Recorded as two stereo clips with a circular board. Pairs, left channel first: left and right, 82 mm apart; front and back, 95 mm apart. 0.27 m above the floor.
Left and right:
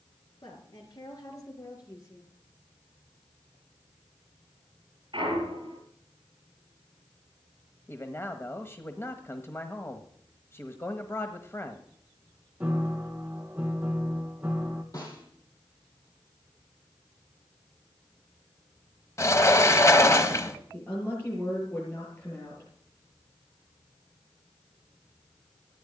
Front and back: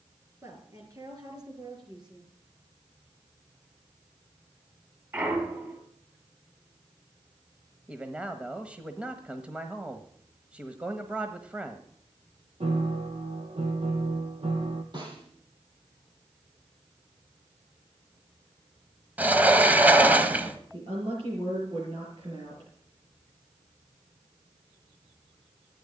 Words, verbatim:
Well, Aunt Carol, how does the world use you? Even now, though, she would not come to my home. She was going abroad with friends. The unlucky word would not come out.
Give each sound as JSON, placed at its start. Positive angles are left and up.
{"t": 0.4, "sound": "a woman speaking", "azimuth_deg": 125, "distance_m": 4.5}
{"t": 5.1, "sound": "a clunk", "azimuth_deg": -110, "distance_m": 4.0}
{"t": 7.9, "sound": "a man speaking", "azimuth_deg": 115, "distance_m": 1.2}
{"t": 12.6, "sound": "a piano", "azimuth_deg": -170, "distance_m": 1.6}
{"t": 14.9, "sound": "a snare drum", "azimuth_deg": 140, "distance_m": 6.0}
{"t": 19.2, "sound": "a sliding door", "azimuth_deg": 115, "distance_m": 1.3}
{"t": 20.7, "sound": "a woman speaking", "azimuth_deg": 155, "distance_m": 7.0}